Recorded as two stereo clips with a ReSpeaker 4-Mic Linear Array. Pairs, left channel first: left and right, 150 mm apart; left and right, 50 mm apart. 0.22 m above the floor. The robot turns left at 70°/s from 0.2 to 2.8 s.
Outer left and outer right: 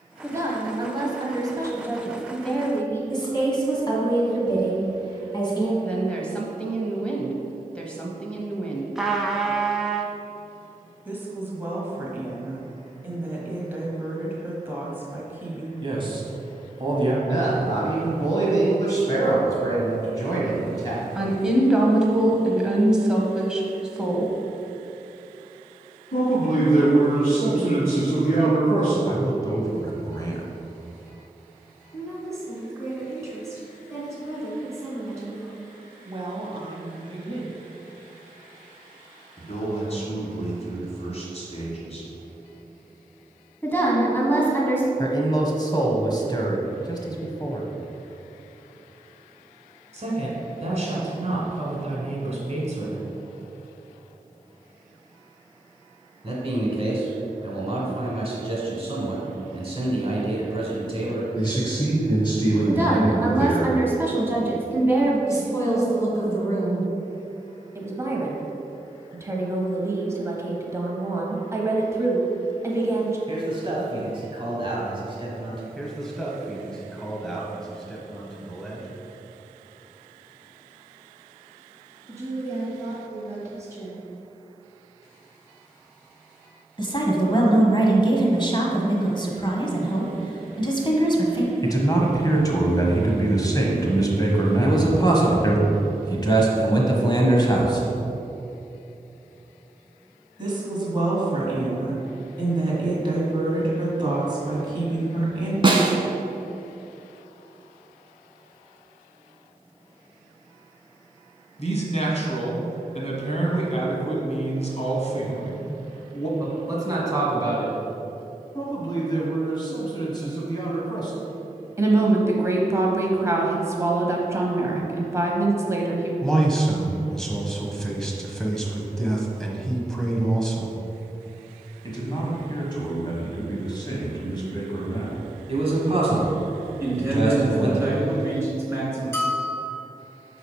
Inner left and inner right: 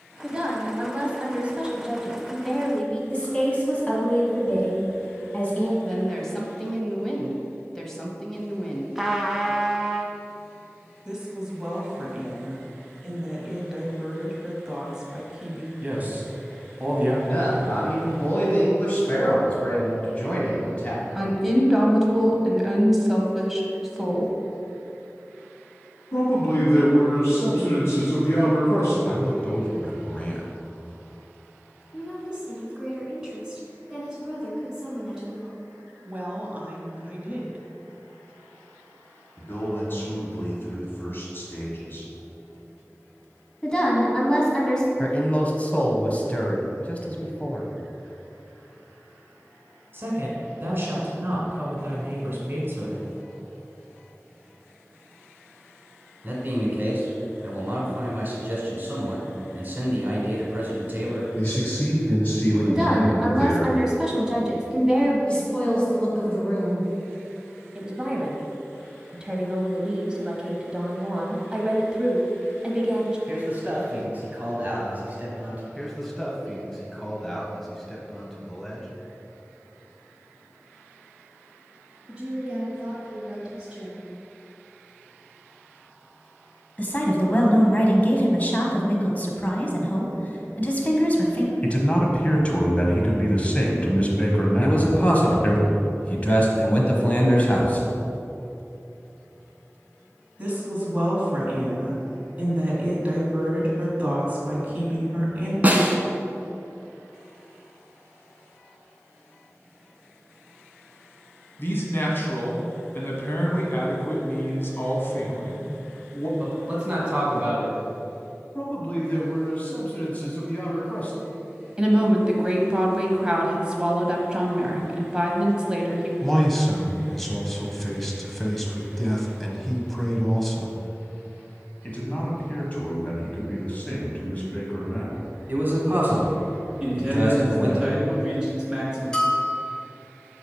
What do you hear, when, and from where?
0.2 s a woman speaking: 15° right (ahead or behind), 1.1 m; by 3.0 s 15° left (ahead or behind), 1.1 m
3.1 s a woman speaking: 30° left (ahead or behind), 2.0 m
5.8 s a woman speaking: 5° left (ahead or behind), 1.1 m
8.9 s a trumpet: centre (ahead or behind), 0.7 m
11.1 s a woman speaking: 15° right (ahead or behind), 1.3 m
15.8 s a man speaking: 35° right (ahead or behind), 1.4 m
17.2 s a man speaking: 25° left (ahead or behind), 1.2 m
21.1 s a woman speaking: 5° right (ahead or behind), 1.0 m
26.1 s a man speaking: 50° left (ahead or behind), 2.5 m
29.1 s a man speaking: 25° left (ahead or behind), 1.1 m
31.9 s a woman speaking: centre (ahead or behind), 1.9 m
36.0 s a woman speaking: 35° right (ahead or behind), 1.2 m
39.4 s a man speaking: 45° left (ahead or behind), 2.0 m
43.6 s a woman speaking: 15° left (ahead or behind), 1.6 m
45.0 s a man speaking: 25° left (ahead or behind), 1.0 m
49.9 s a woman speaking: 40° right (ahead or behind), 1.4 m
56.2 s a man speaking: 30° right (ahead or behind), 1.3 m
61.4 s a man speaking: 30° left (ahead or behind), 1.1 m
62.7 s a woman speaking: 15° right (ahead or behind), 1.4 m
65.3 s a woman speaking: 20° left (ahead or behind), 2.0 m
67.8 s a woman speaking: 20° right (ahead or behind), 1.0 m
73.3 s a man speaking: 35° right (ahead or behind), 1.7 m
75.8 s a man speaking: 5° left (ahead or behind), 1.3 m
82.1 s a woman speaking: 20° right (ahead or behind), 1.3 m
86.8 s a woman speaking: 30° left (ahead or behind), 1.1 m
91.6 s a man speaking: 25° left (ahead or behind), 1.1 m
94.6 s a man speaking: 25° left (ahead or behind), 1.1 m
100.4 s a woman speaking: 30° right (ahead or behind), 2.0 m
105.6 s a snare drum: 30° right (ahead or behind), 0.8 m
111.6 s a man speaking: 45° left (ahead or behind), 1.3 m
116.4 s a man speaking: 25° right (ahead or behind), 1.6 m
118.5 s a man speaking: 25° left (ahead or behind), 1.9 m
121.8 s a woman speaking: 20° right (ahead or behind), 0.9 m
126.2 s a man speaking: 5° left (ahead or behind), 1.0 m
131.8 s a man speaking: 30° left (ahead or behind), 1.5 m
135.5 s a man speaking: 40° right (ahead or behind), 1.3 m
136.8 s a man speaking: 15° right (ahead or behind), 2.5 m
139.1 s a bell: 15° left (ahead or behind), 0.8 m